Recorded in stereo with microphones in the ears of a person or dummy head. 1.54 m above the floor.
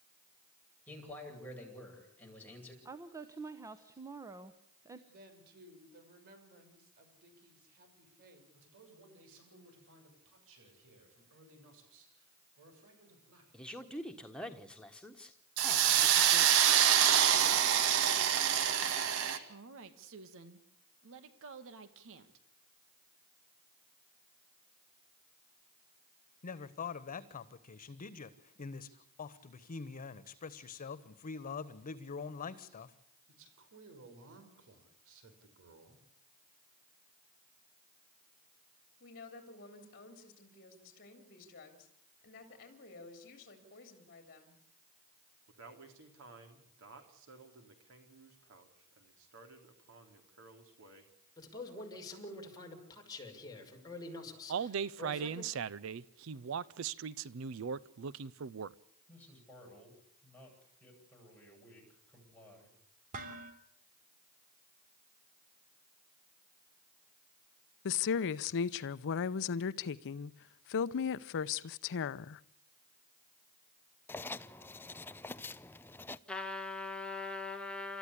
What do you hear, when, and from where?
0.9 s a man speaking: 10° left (ahead or behind), 9 m
2.9 s a woman speaking: 20° right (ahead or behind), 1.0 m
5.1 s a woman speaking: 55° right (ahead or behind), 6 m
8.5 s a man speaking: 80° right, 9 m
13.5 s a man speaking: centre (ahead or behind), 1.6 m
15.6 s a hiss: 70° right (ahead or behind), 1.8 m
19.5 s a woman speaking: 75° right (ahead or behind), 2.5 m
26.4 s a man speaking: 40° left (ahead or behind), 1.3 m
33.3 s a man speaking: 80° right, 4.5 m
39.0 s a woman speaking: 50° left (ahead or behind), 3.5 m
45.5 s a man speaking: 70° right (ahead or behind), 3.5 m
51.4 s a man speaking: 20° left (ahead or behind), 6 m
54.5 s a man speaking: 65° right (ahead or behind), 0.8 m
59.1 s a man speaking: 5° left (ahead or behind), 9.5 m
63.1 s dishes clattering: 45° right (ahead or behind), 3 m
67.8 s a woman speaking: 60° left (ahead or behind), 0.7 m
74.1 s writing: 10° left (ahead or behind), 0.7 m
76.3 s a trumpet: 5° left (ahead or behind), 1.9 m